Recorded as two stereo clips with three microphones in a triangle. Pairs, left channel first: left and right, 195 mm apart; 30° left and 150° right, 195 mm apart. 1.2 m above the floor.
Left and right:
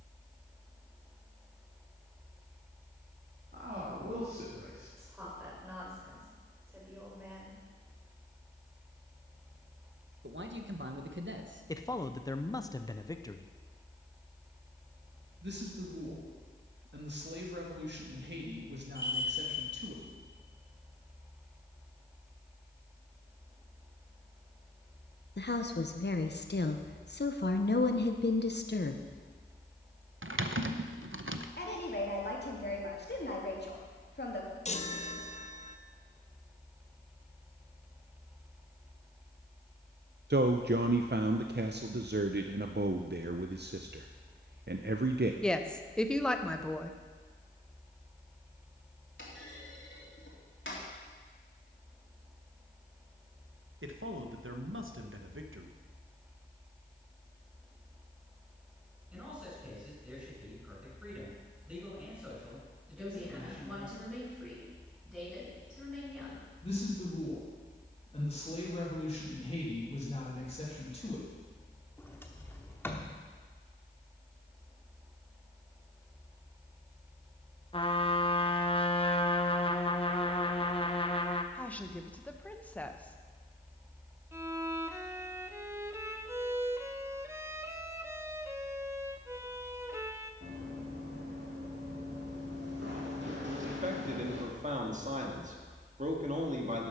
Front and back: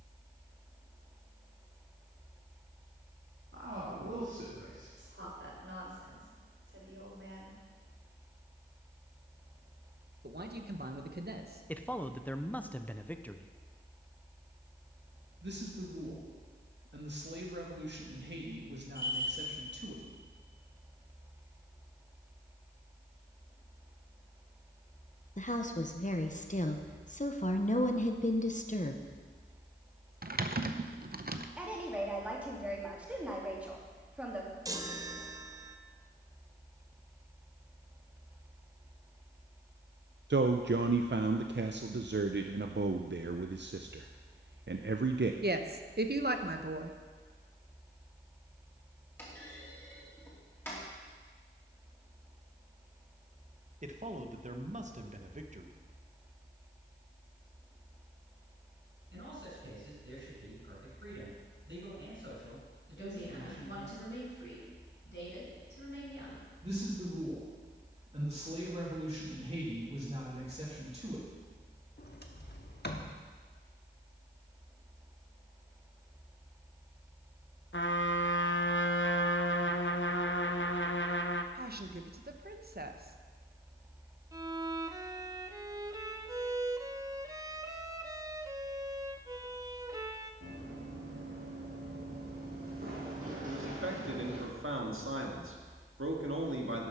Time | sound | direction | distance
3.5 | a man speaking | 130° right | 2.5 m
5.0 | a woman speaking | 165° right | 5.5 m
10.2 | a man speaking | 110° right | 1.1 m
11.7 | a man speaking | 90° left | 0.5 m
15.4 | a man speaking | 120° right | 2 m
18.9 | a bell | 115° right | 4 m
25.4 | a woman speaking | 75° left | 0.7 m
30.2 | typing on a keyboard | 105° right | 0.7 m
31.6 | a woman speaking | 125° left | 2 m
34.6 | a chime | 140° left | 0.6 m
40.3 | a man speaking | 125° right | 0.5 m
45.4 | a woman speaking | 175° left | 0.8 m
49.2 | a clunk | 110° left | 3 m
53.8 | a man speaking | 95° right | 1.0 m
59.1 | a man speaking | 175° right | 5 m
63.0 | a woman speaking | 5° right | 6.5 m
66.6 | a man speaking | 150° left | 2.5 m
72.0 | a sliding door | 15° left | 1.0 m
77.7 | a trumpet | 30° left | 0.7 m
81.5 | a woman speaking | 175° left | 0.9 m
84.3 | a violin | 130° right | 0.6 m
90.4 | running footsteps | 130° right | 4 m
93.4 | a man speaking | 145° right | 1.7 m